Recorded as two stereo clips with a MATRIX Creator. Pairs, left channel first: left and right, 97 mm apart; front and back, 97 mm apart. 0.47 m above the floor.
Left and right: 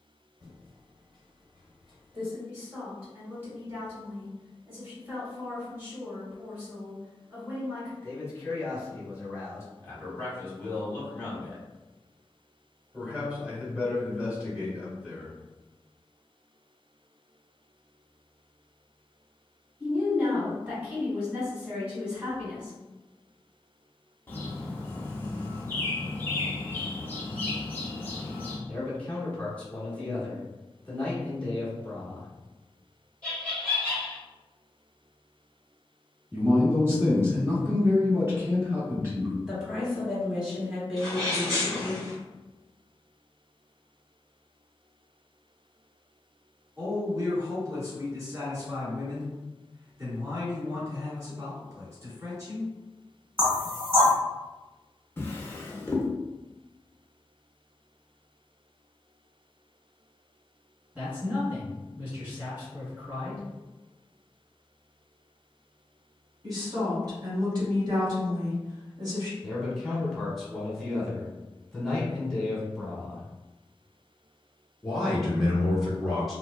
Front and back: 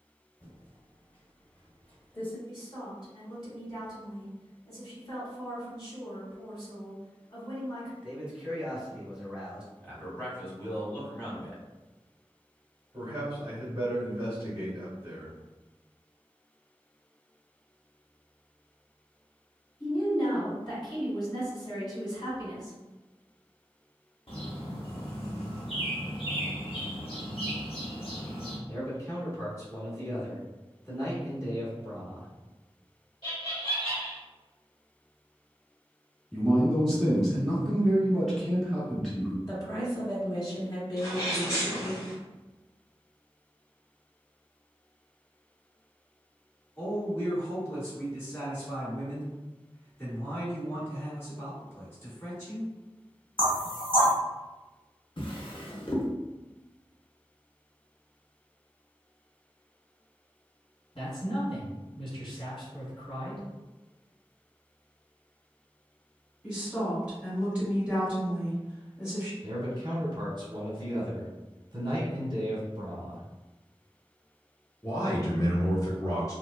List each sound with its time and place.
0.4 s typing on a keyboard: 70° right, 1.0 m
2.5 s a woman speaking: 35° right, 1.7 m
8.0 s a man speaking: 110° left, 1.1 m
9.8 s a man speaking: 45° left, 1.3 m
12.9 s a man speaking: 165° right, 1.2 m
19.8 s a woman speaking: 15° right, 1.6 m
24.3 s a bird: 20° left, 0.7 m
28.7 s a man speaking: 25° left, 0.9 m
33.2 s laughter: 15° left, 1.6 m
36.3 s a man speaking: 80° right, 1.0 m
39.5 s a woman speaking: 10° right, 1.0 m
41.0 s a sneeze: straight ahead, 1.5 m
46.8 s a man speaking: 50° right, 1.6 m
53.4 s knocking: 25° right, 1.5 m
55.2 s a drawer: 25° left, 0.6 m
61.0 s a man speaking: 30° right, 1.6 m
66.4 s a woman speaking: 110° right, 1.6 m
69.4 s a man speaking: 175° left, 1.2 m
74.8 s a man speaking: 5° right, 1.2 m